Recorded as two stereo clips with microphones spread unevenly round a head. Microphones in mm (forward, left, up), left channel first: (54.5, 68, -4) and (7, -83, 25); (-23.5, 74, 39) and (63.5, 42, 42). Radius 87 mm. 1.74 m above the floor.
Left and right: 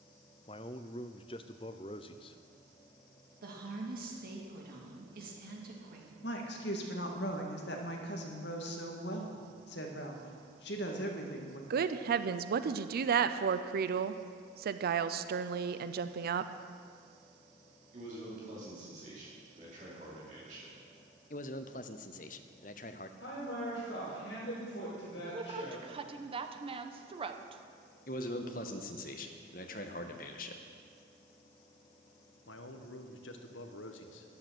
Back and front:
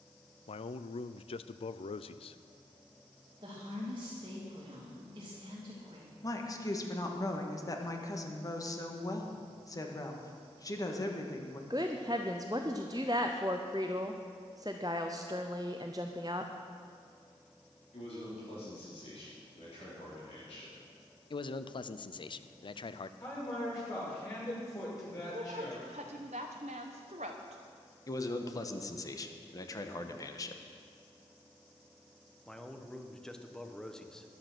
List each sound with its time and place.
0.5 s a man speaking: 140° left, 0.5 m
3.4 s a woman speaking: 80° right, 3 m
6.2 s a woman speaking: 105° left, 1.7 m
11.7 s a woman speaking: 90° right, 0.6 m
17.9 s a man speaking: 160° right, 4.5 m
21.3 s a man speaking: 120° left, 0.6 m
23.2 s a man speaking: 105° left, 6.5 m
25.3 s a woman speaking: 60° right, 0.9 m
28.1 s a man speaking: 115° left, 1.0 m
32.5 s a man speaking: 75° left, 1.1 m